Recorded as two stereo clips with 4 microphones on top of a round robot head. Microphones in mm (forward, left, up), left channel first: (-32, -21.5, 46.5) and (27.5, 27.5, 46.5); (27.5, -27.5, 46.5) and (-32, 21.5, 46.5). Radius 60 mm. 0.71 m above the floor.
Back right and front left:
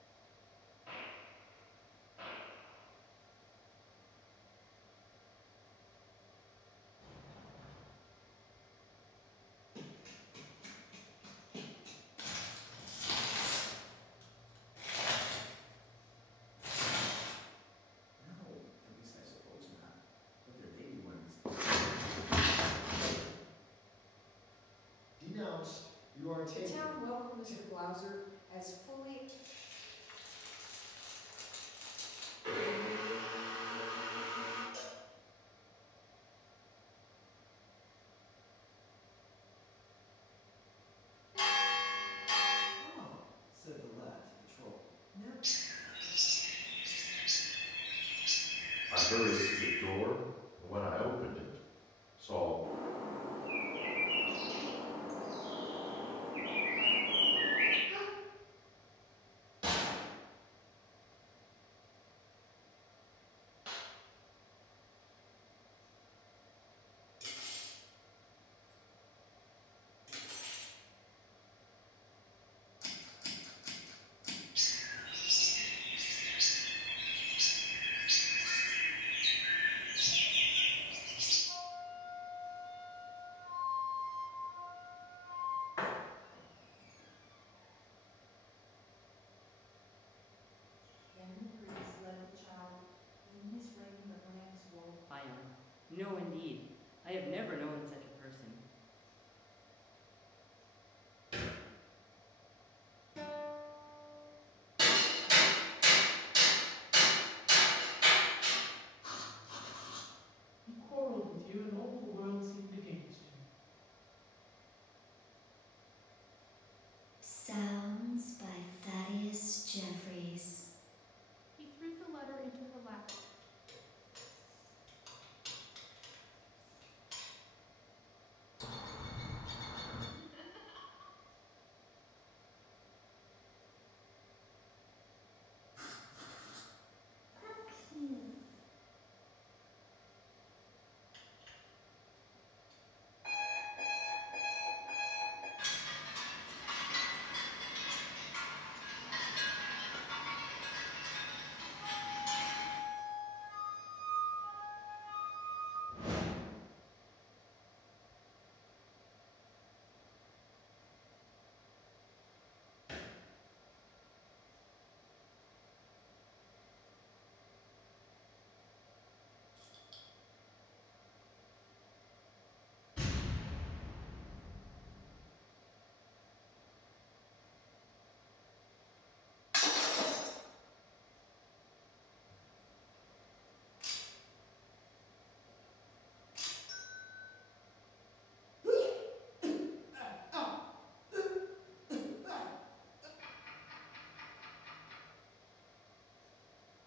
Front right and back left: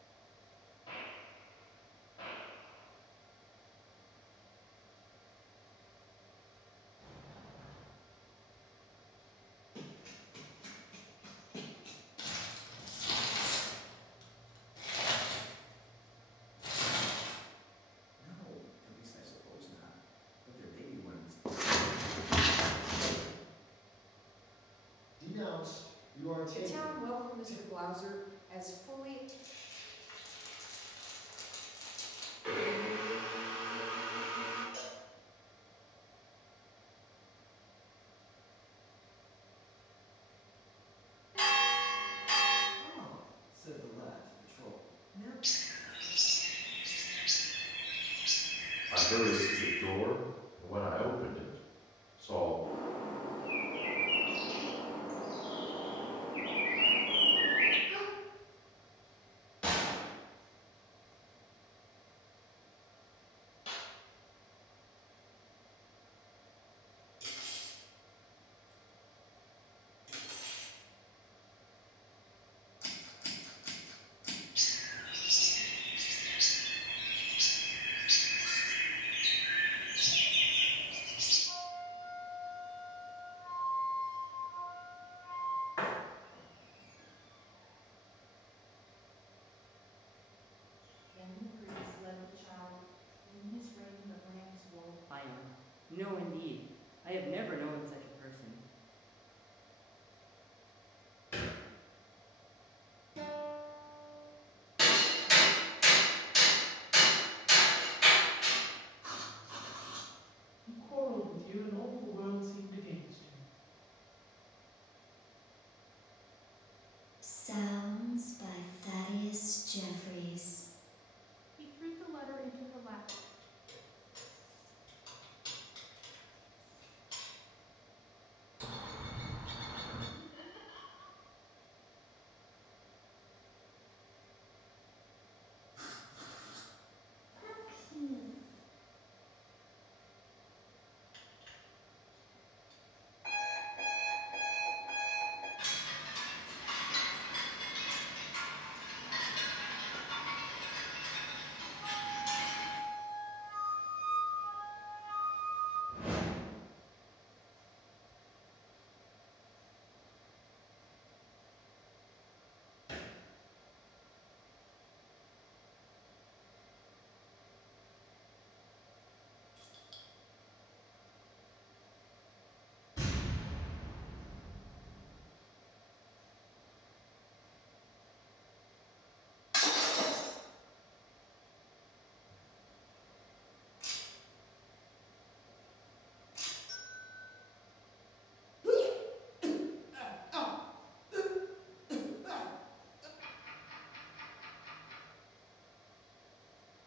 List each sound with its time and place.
0.9 s a gunshot: 35° right, 1.5 m
7.0 s a sliding door: 135° right, 1.0 m
9.8 s running footsteps: 65° left, 1.8 m; by 12.0 s 15° right, 1.0 m
12.2 s crumpling: 75° right, 0.7 m
18.2 s a man speaking: 50° left, 1.3 m
21.4 s scissors: 65° left, 0.7 m
25.2 s a man speaking: 55° right, 1.5 m
26.5 s a woman speaking: 135° right, 0.9 m
29.3 s frying: 80° right, 0.7 m
32.4 s a blender: 65° left, 1.2 m
34.7 s a cowbell: 70° left, 1.8 m
41.4 s a bell: 110° right, 0.9 m
42.8 s a man speaking: 95° right, 1.7 m
45.4 s a bird: 50° left, 1.1 m
48.9 s a man speaking: 75° right, 1.5 m
52.6 s a bird: 10° right, 0.8 m
57.9 s a gasp: 75° left, 1.3 m
59.6 s a gunshot: 35° left, 0.9 m
63.7 s a snare drum: 35° right, 0.8 m
67.2 s cutlery clinking: 85° left, 1.3 m
72.8 s scissors: 95° right, 0.9 m
74.5 s a bird: 25° left, 1.6 m
81.5 s a flute: 50° left, 1.9 m
85.8 s a door slam: 90° right, 0.9 m
91.1 s a woman speaking: 80° left, 1.0 m
95.1 s a man speaking: 110° left, 0.6 m
101.3 s a thud: 25° left, 0.9 m
103.2 s a guitar: 120° left, 0.6 m
104.8 s hammering: 50° left, 1.4 m
109.0 s writing: 145° right, 0.7 m
110.7 s a woman speaking: 90° right, 1.5 m
117.2 s a woman speaking: 70° right, 0.9 m
121.6 s a woman speaking: 120° left, 0.7 m
123.1 s keys jangling: 50° right, 1.2 m
128.6 s a bird: 160° right, 0.7 m
130.2 s laughter: 45° right, 1.3 m
135.8 s writing: 95° left, 1.3 m
137.3 s a child speaking: 60° right, 1.0 m
141.1 s crushing: 35° left, 1.7 m
143.2 s an alarm clock: 70° left, 2.0 m
145.6 s a chime: 65° right, 0.8 m
151.8 s a flute: 50° right, 1.4 m
155.9 s a whoosh: 70° left, 0.5 m
162.9 s a thud: 60° right, 0.5 m
169.6 s keys jangling: 55° left, 0.7 m
173.0 s an explosion: 70° right, 1.9 m
179.5 s breaking glass: 70° right, 1.0 m
182.3 s a camera shutter: 75° right, 1.7 m
186.7 s a bell: 170° right, 0.6 m
188.6 s a shout: 55° left, 1.0 m
193.2 s ticking: 70° right, 1.7 m